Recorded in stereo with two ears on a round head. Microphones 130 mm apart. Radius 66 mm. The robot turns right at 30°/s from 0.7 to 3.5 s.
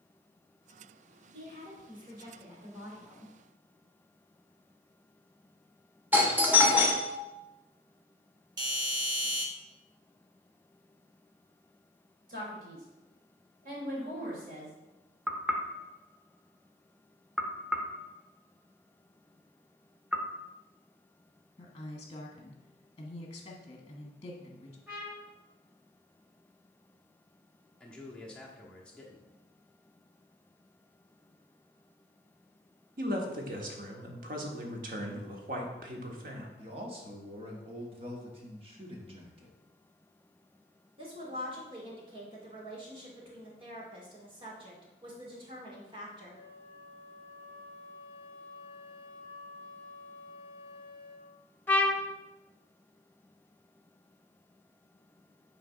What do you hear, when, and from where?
1.3 s a woman speaking: 55° right, 2.5 m; by 3.3 s 5° left, 2.5 m
6.1 s a doorbell: 15° right (ahead or behind), 1.0 m
8.6 s a doorbell: 30° right (ahead or behind), 1.2 m
12.3 s a man speaking: 65° right (ahead or behind), 2.5 m
15.3 s knocking: 10° right (ahead or behind), 0.8 m
21.6 s a woman speaking: 30° left (ahead or behind), 1.2 m
24.9 s a trumpet: 10° right (ahead or behind), 3 m
27.8 s a man speaking: 5° left (ahead or behind), 1.3 m
33.0 s a man speaking: 65° right (ahead or behind), 1.4 m
36.6 s a man speaking: 40° right (ahead or behind), 1.4 m
41.0 s a woman speaking: 35° right (ahead or behind), 2 m
46.3 s a flute: 45° left (ahead or behind), 2.5 m
51.7 s a trumpet: 15° left (ahead or behind), 0.7 m